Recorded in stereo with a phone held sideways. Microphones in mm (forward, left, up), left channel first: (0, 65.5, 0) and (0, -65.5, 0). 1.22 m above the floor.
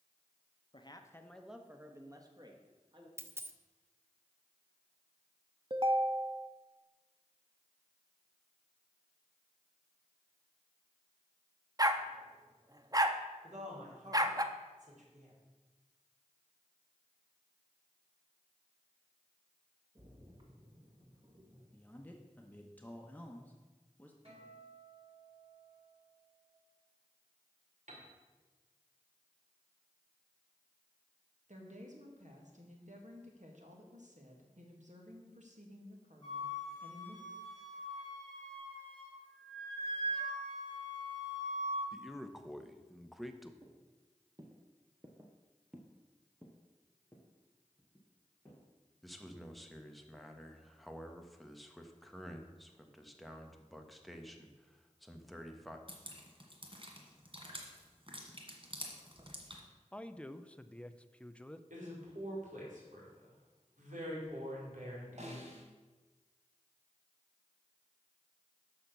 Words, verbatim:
Perhaps had my love for her been less great, I would... With all my heart, said Juliet. Beyond it, amid tall elms, was... Their days were passed in endeavoring to catch all that was said, in observing the proceeding of the cardinal, and in the... The Iroquois in great del- This was no serious matter, however, for the swift current swept us down to Buck Station, some thirty-five... I do, said the ex-pugilist. It is a poor place, Bertha. Very poor and bare indeed.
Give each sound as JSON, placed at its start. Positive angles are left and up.
{"t": 0.7, "sound": "a man speaking", "side_deg": 40, "distance_m": 0.9}
{"t": 3.2, "sound": "a dropped coin", "side_deg": -20, "distance_m": 0.6}
{"t": 5.7, "sound": "a ringtone", "side_deg": -40, "distance_m": 0.7}
{"t": 11.8, "sound": "a dog barking", "side_deg": -25, "distance_m": 0.7}
{"t": 13.4, "sound": "a woman speaking", "side_deg": -65, "distance_m": 3.5}
{"t": 19.9, "sound": "a splash", "side_deg": -40, "distance_m": 1.8}
{"t": 21.7, "sound": "a man speaking", "side_deg": 15, "distance_m": 0.9}
{"t": 24.2, "sound": "a guitar", "side_deg": -45, "distance_m": 3.5}
{"t": 27.9, "sound": "a piano", "side_deg": -65, "distance_m": 2.0}
{"t": 31.5, "sound": "a woman speaking", "side_deg": -65, "distance_m": 2.0}
{"t": 36.2, "sound": "a flute", "side_deg": 30, "distance_m": 4.5}
{"t": 41.9, "sound": "a man speaking", "side_deg": 0, "distance_m": 0.8}
{"t": 43.6, "sound": "footsteps", "side_deg": -35, "distance_m": 2.5}
{"t": 49.0, "sound": "a man speaking", "side_deg": 0, "distance_m": 1.1}
{"t": 55.9, "sound": "dripping", "side_deg": -40, "distance_m": 1.6}
{"t": 59.9, "sound": "a man speaking", "side_deg": 10, "distance_m": 0.5}
{"t": 61.7, "sound": "a woman speaking", "side_deg": -80, "distance_m": 3.5}
{"t": 65.2, "sound": "a snare drum", "side_deg": -60, "distance_m": 1.9}